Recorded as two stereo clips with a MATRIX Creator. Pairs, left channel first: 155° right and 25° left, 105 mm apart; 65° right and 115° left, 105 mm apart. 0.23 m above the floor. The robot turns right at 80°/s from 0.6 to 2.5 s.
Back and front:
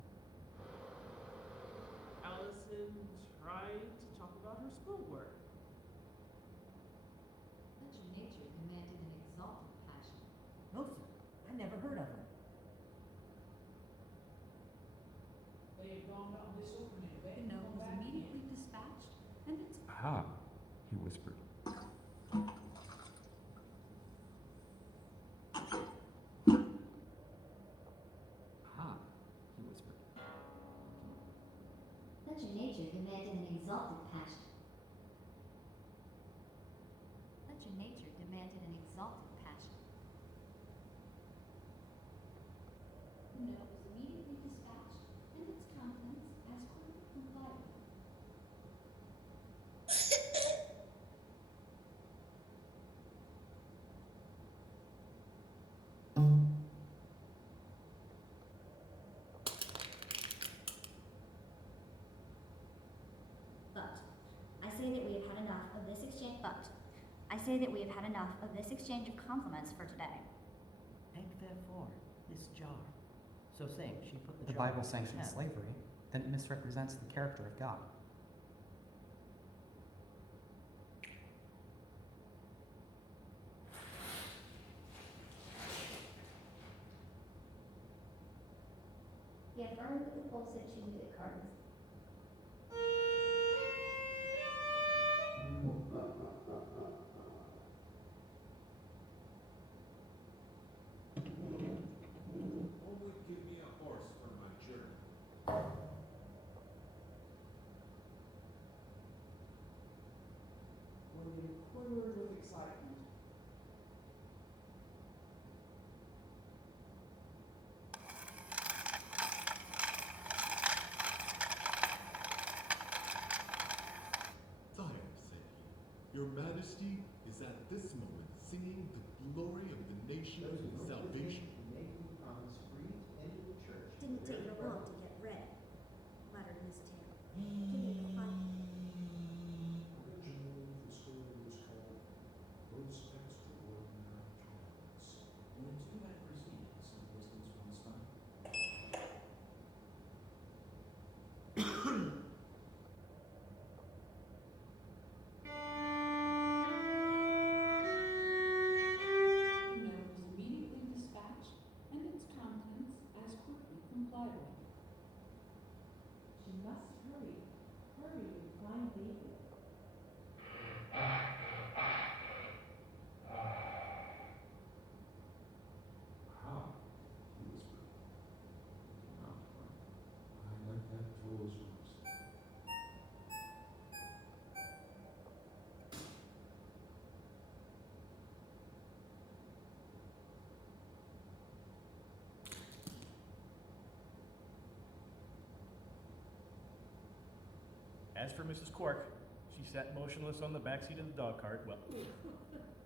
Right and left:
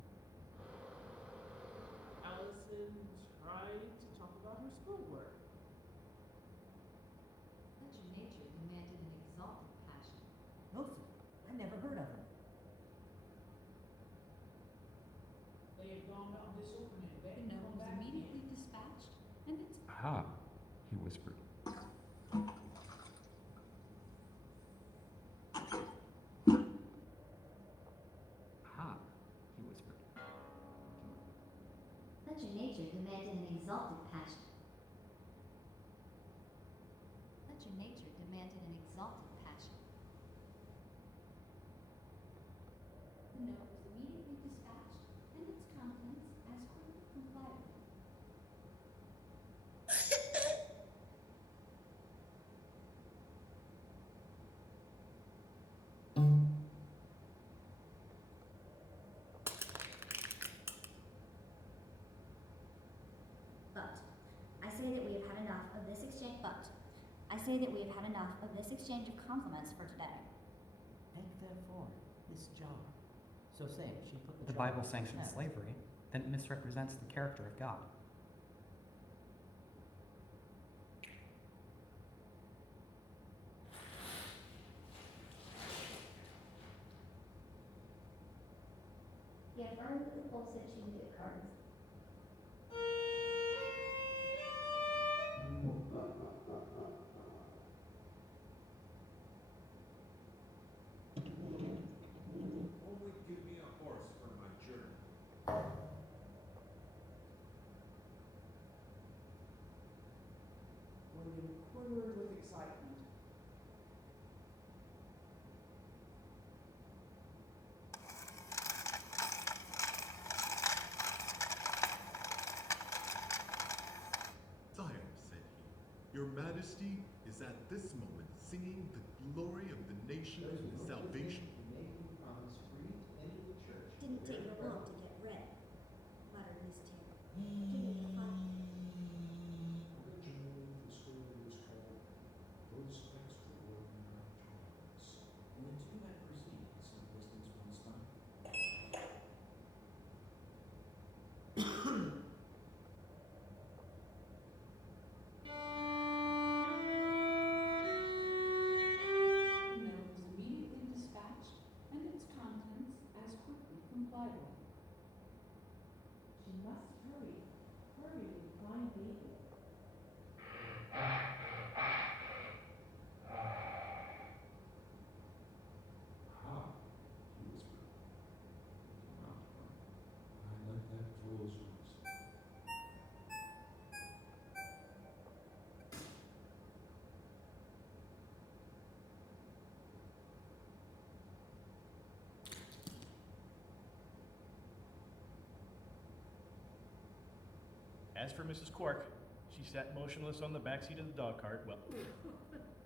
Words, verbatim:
Allison tried to talk about her schoolwork. Such a nature demanded an exalted passion. No, sir. I never heard of her. They had gone out this opening. The note was immediately dispatched, and it's... Aha, he whispered. Aha, he whispered. Such a nature demanded an exalted passion. Such a nature demanded an exalted passion. The note was immediately dispatched, and its contents as quickly complied with. But I say that we have had enough of this exchange. But I say that we have had enough of this exchange of compliments for today. Take that for this jar. So saying, she put the, the Bible sanctions slavery, then it misrepresents the character of God. We have earned the pulse that you did, cards. Only give me a horse for my journey. William quivered with excitement. Sire said, Your Majesty is at this moment singing the glory of the nation and salvation. Didn't take her long to get read, muttered Miss Taylor. Didn't it find originally the story was called Footsteps Toward Our Thrones. When two had received some wisdom's one son. She must hurry, hurry to find David. Ah, he whispered. Ah, I like that fool's roost. As for Missus Quark, she sat motionless on the back seat of the dog cart. Well,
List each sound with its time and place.
2.2 s a woman speaking: 95° left, 1.9 m; by 5.3 s 115° left, 1.9 m
7.8 s a woman speaking: 115° right, 3 m
10.7 s a man speaking: 80° left, 1.3 m
15.8 s a woman speaking: 100° right, 8 m
17.4 s a woman speaking: 40° right, 2.5 m
19.9 s a man speaking: 130° right, 1.0 m
21.7 s a toilet flushing: 115° right, 0.7 m
28.6 s a man speaking: 10° left, 1.7 m
30.2 s a guitar: 145° right, 6 m
32.3 s a woman speaking: 165° right, 3 m
37.5 s a woman speaking: 100° right, 1.6 m
43.3 s a woman speaking: straight behind, 5 m
49.9 s a baby crying: 35° left, 0.7 m
56.2 s a piano: 40° right, 1.4 m
59.5 s crushing: 50° left, 1.0 m
63.8 s a woman speaking: 175° left, 4 m
66.4 s a woman speaking: 125° left, 2.0 m
71.1 s a man speaking: 135° left, 1.8 m
74.5 s a man speaking: 5° right, 1.4 m
81.0 s a finger snap: 125° left, 4 m
83.6 s tearing paper: 85° right, 7 m
89.5 s a woman speaking: 70° right, 8 m
92.7 s a violin: 40° right, 7.5 m
95.4 s laughter: 80° right, 3.5 m
101.2 s a sliding door: 95° left, 1.5 m
102.8 s a man speaking: 130° right, 5 m
105.5 s a thud: 120° right, 3 m
111.1 s a woman speaking: 175° right, 5 m
117.9 s a dropped coin: 45° right, 0.5 m
124.7 s a man speaking: 160° right, 2.5 m
130.4 s a man speaking: 85° right, 9.5 m
134.0 s a woman speaking: 140° left, 3 m
137.3 s a phone buzzing: 60° right, 9 m
139.9 s a man speaking: 90° right, 7.5 m
145.6 s a man speaking: 85° right, 7 m
148.4 s a sliding door: 115° left, 4.5 m
151.6 s a cough: 100° left, 2 m
155.4 s a violin: 85° left, 3 m
159.7 s a woman speaking: 170° left, 6 m
166.4 s a woman speaking: 50° right, 5 m
170.4 s breathing: 170° left, 5.5 m
176.3 s a man speaking: 50° right, 7.5 m
182.0 s a ringtone: 25° left, 1.4 m
185.9 s a gunshot: 20° right, 3 m
192.4 s a crack: 40° right, 2.5 m
198.2 s a man speaking: 40° left, 1.1 m
201.9 s a giggle: 10° left, 2 m